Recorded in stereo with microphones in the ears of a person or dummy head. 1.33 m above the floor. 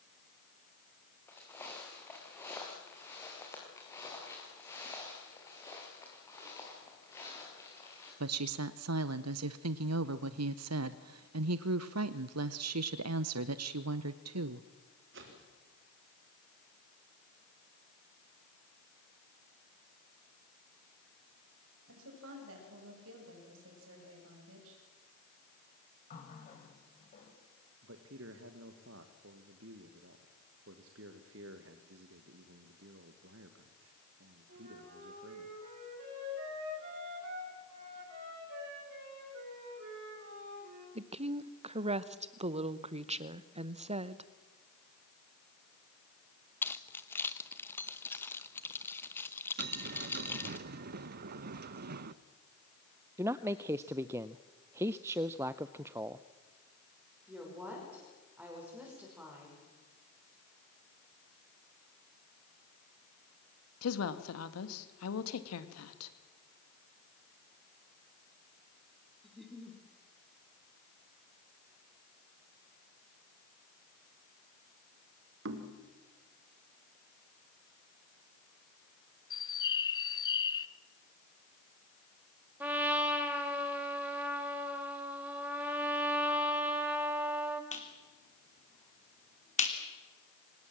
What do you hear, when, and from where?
1.3 s footsteps: 10° left (ahead or behind), 4.5 m; by 8.1 s 15° left (ahead or behind), 8.5 m
8.2 s a woman speaking: 85° right, 0.8 m
15.1 s a whoosh: 65° right (ahead or behind), 3.5 m
21.9 s a woman speaking: 75° right (ahead or behind), 6 m
26.1 s a running tap: 45° left (ahead or behind), 4.5 m
27.8 s a man speaking: 65° right (ahead or behind), 1.7 m
34.5 s a flute: 70° right (ahead or behind), 9 m
41.0 s a woman speaking: 30° right (ahead or behind), 0.8 m
46.6 s keys jangling: 10° left (ahead or behind), 0.9 m
49.6 s a bell: 50° right (ahead or behind), 0.7 m
53.2 s a man speaking: 15° right (ahead or behind), 0.5 m
57.3 s a woman speaking: 10° right (ahead or behind), 5.5 m
63.8 s a woman speaking: 85° left, 1.7 m
69.2 s a giggle: centre (ahead or behind), 3.5 m
75.5 s knocking: 65° right (ahead or behind), 2 m
79.3 s a bird: 20° left (ahead or behind), 0.5 m
82.6 s a trumpet: 10° right (ahead or behind), 2.5 m
87.7 s a clap: 40° left (ahead or behind), 2.5 m